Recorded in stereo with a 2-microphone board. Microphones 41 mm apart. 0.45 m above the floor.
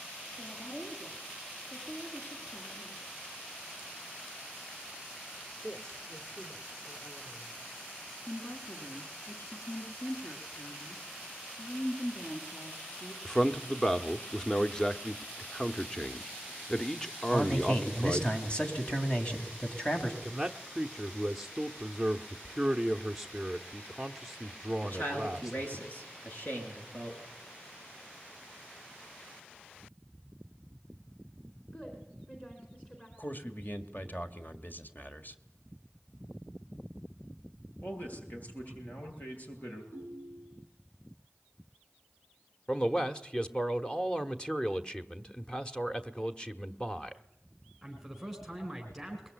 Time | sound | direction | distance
0.3 | a woman speaking | 60° left (ahead or behind) | 8 m
5.6 | a woman speaking | 10° left (ahead or behind) | 1.9 m
8.3 | a woman speaking | 60° left (ahead or behind) | 5 m
13.2 | a man speaking | 15° left (ahead or behind) | 0.9 m
17.3 | a man speaking | 25° left (ahead or behind) | 4 m
20.2 | a man speaking | 10° right (ahead or behind) | 0.9 m
24.8 | a man speaking | 45° left (ahead or behind) | 8 m
31.7 | a woman speaking | 35° left (ahead or behind) | 4 m
33.2 | a man speaking | 50° left (ahead or behind) | 1.9 m
37.8 | a man speaking | 40° left (ahead or behind) | 9 m
39.9 | a ringtone | 50° left (ahead or behind) | 6 m
42.7 | a man speaking | 20° left (ahead or behind) | 1.3 m
47.8 | a man speaking | 5° right (ahead or behind) | 4.5 m